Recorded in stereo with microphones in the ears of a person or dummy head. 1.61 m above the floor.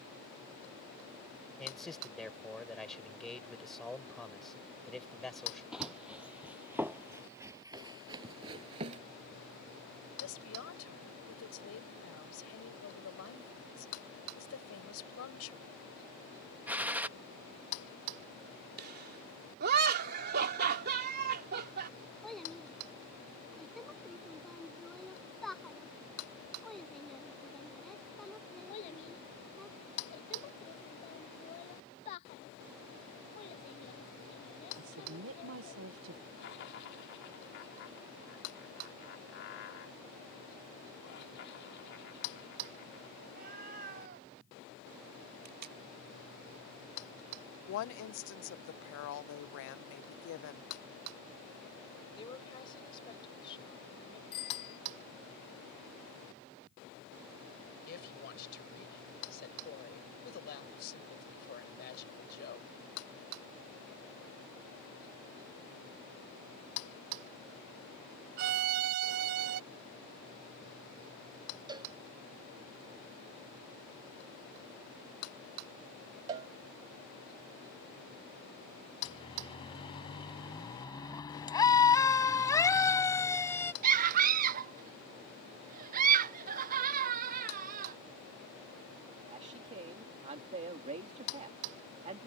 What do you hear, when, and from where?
1.6 s a man speaking: centre (ahead or behind)
5.7 s running footsteps: 5° right (ahead or behind); by 9.0 s 35° right (ahead or behind)
10.2 s a woman speaking: 80° left
16.7 s a gunshot: 10° right (ahead or behind)
18.8 s laughter: 55° right (ahead or behind)
22.2 s a child speaking: centre (ahead or behind)
28.7 s a child speaking: 20° left (ahead or behind)
34.8 s a woman speaking: 80° right
36.4 s laughter: 65° left (ahead or behind)
43.2 s a cat meowing: 55° right (ahead or behind)
45.5 s tape being pulled: 55° right (ahead or behind)
47.7 s a woman speaking: 65° left (ahead or behind)
52.1 s a woman speaking: 25° left (ahead or behind)
54.3 s a bicycle bell: 50° left (ahead or behind)
57.9 s a woman speaking: 55° left (ahead or behind)
68.4 s a violin: 55° right (ahead or behind)
71.7 s a cowbell: 20° right (ahead or behind)
76.3 s a cowbell: 20° right (ahead or behind)
79.0 s a siren: 30° left (ahead or behind); by 83.7 s 15° left (ahead or behind)
83.8 s a scream: 50° right (ahead or behind)
89.3 s a man speaking: 35° right (ahead or behind)